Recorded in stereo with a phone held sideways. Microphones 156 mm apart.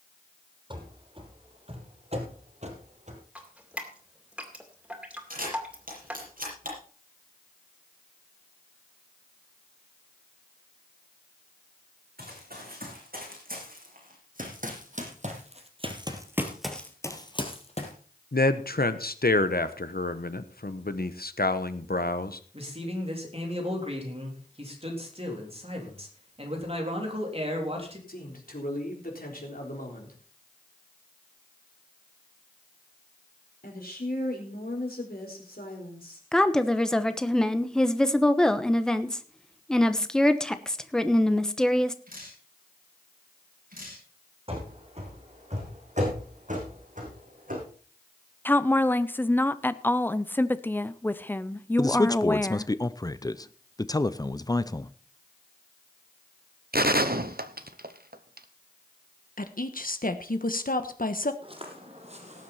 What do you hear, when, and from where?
0.7 s running footsteps: 30° right (ahead or behind), 3 m; by 3.2 s 50° right (ahead or behind), 2.5 m
3.4 s dripping: 5° right (ahead or behind), 2.5 m
5.3 s a camera shutter: 65° right (ahead or behind), 7 m
12.2 s running footsteps: 75° right (ahead or behind), 7 m; by 17.9 s 45° left (ahead or behind), 2.5 m
18.3 s a man speaking: 80° left, 1.1 m
22.5 s a man speaking: 40° right (ahead or behind), 3.5 m
28.1 s a man speaking: 70° left (ahead or behind), 4 m
33.6 s a woman speaking: 80° left, 4.5 m
36.3 s a woman speaking: 5° left (ahead or behind), 1.0 m
42.1 s dripping: 65° right (ahead or behind), 9 m
44.5 s running footsteps: 40° right (ahead or behind), 4.5 m; by 47.6 s 65° right (ahead or behind), 5 m
48.5 s a woman speaking: 15° left (ahead or behind), 0.6 m
51.8 s a man speaking: 25° left (ahead or behind), 0.6 m
56.7 s a gunshot: 75° right (ahead or behind), 0.9 m
59.4 s a woman speaking: 65° left (ahead or behind), 1.2 m
61.4 s footsteps: 35° right (ahead or behind), 3 m; by 62.5 s 50° right (ahead or behind), 2.5 m